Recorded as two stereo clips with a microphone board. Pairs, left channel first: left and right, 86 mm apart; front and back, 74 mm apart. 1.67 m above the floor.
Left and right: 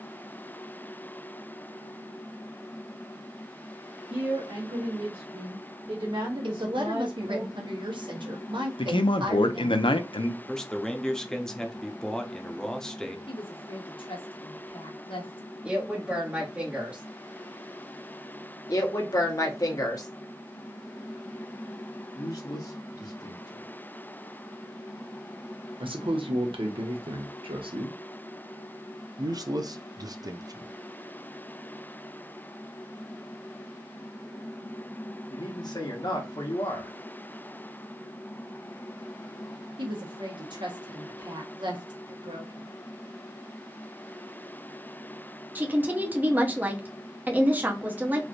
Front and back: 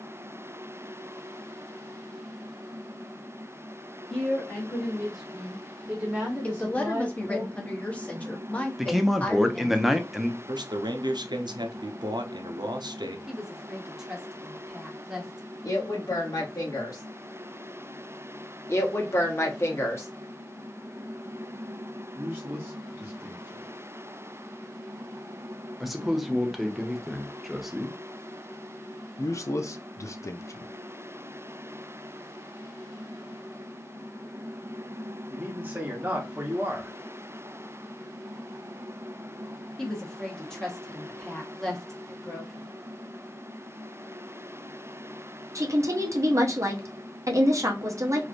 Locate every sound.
4.1 s a woman speaking: 65° right, 1.2 m; by 7.4 s 135° right, 1.7 m
6.4 s a woman speaking: 70° right, 1.0 m
8.8 s a man speaking: 95° left, 0.5 m
10.5 s a man speaking: 175° left, 0.6 m
13.3 s a woman speaking: 95° left, 1.1 m
15.6 s a woman speaking: 20° right, 0.9 m
18.7 s a woman speaking: 50° left, 1.1 m
22.1 s a man speaking: 125° left, 0.9 m
25.8 s a man speaking: 90° right, 0.8 m
29.2 s a man speaking: 45° right, 0.6 m
35.3 s a man speaking: 115° left, 1.2 m
39.8 s a woman speaking: 80° right, 1.2 m
45.5 s a woman speaking: 155° right, 0.8 m